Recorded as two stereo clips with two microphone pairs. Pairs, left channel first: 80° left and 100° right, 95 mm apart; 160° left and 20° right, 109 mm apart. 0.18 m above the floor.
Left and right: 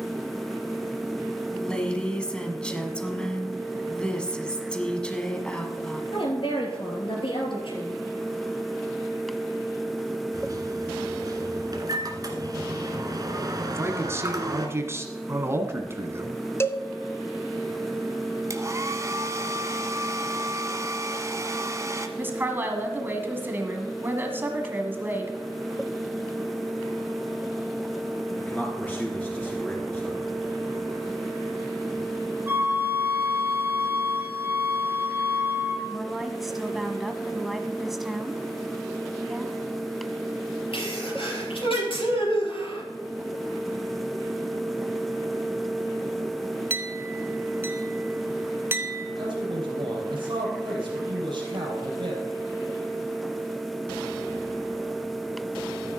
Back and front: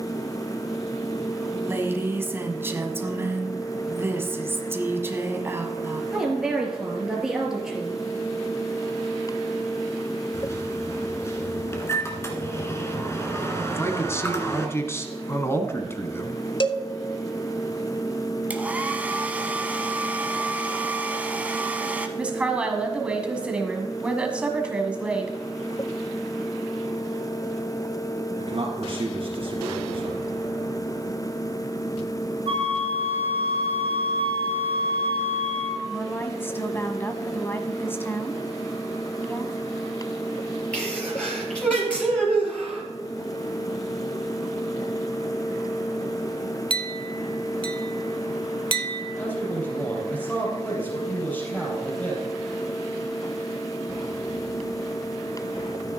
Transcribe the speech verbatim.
Ladies and gentlemen, this is D J Outlaw. I am very fond of the Elder Tree. I could see objects unaltered through them. Miss Carlyle led the way to a sitting room where the supper tray was laid. I cannot pursue this disagreement, sir. Your life is still bound up with the life of this town? Yes?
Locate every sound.
1.5 s a woman speaking: 15° left, 1.4 m
6.1 s a woman speaking: 65° left, 3.5 m
10.3 s a microwave: 140° right, 1.7 m
13.7 s a man speaking: 145° right, 1.3 m
16.6 s a cowbell: 135° left, 0.8 m
18.5 s a hair dryer: 80° right, 0.9 m
22.2 s a woman speaking: 80° right, 1.7 m
28.4 s a man speaking: 5° left, 3 m
32.5 s a flute: 35° right, 1.6 m
35.9 s a woman speaking: 175° left, 1.0 m
40.7 s a sneeze: 80° left, 4 m
46.7 s a clink: 40° right, 1.0 m
49.1 s a man speaking: 125° right, 5.5 m